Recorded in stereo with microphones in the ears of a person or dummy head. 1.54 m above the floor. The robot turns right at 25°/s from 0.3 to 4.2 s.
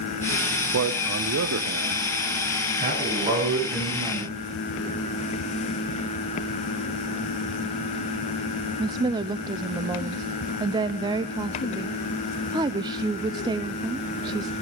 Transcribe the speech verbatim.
But on the other hand, that will load in the night. Miss Miller looked at him a moment, and then very placidly, "I wish you would stay with them," she said.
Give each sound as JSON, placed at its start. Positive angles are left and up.
{"t": 0.7, "sound": "a man speaking", "azimuth_deg": -90, "distance_m": 1.0}
{"t": 2.8, "sound": "a man speaking", "azimuth_deg": -40, "distance_m": 9.0}
{"t": 8.8, "sound": "a woman speaking", "side_deg": -20, "distance_m": 0.6}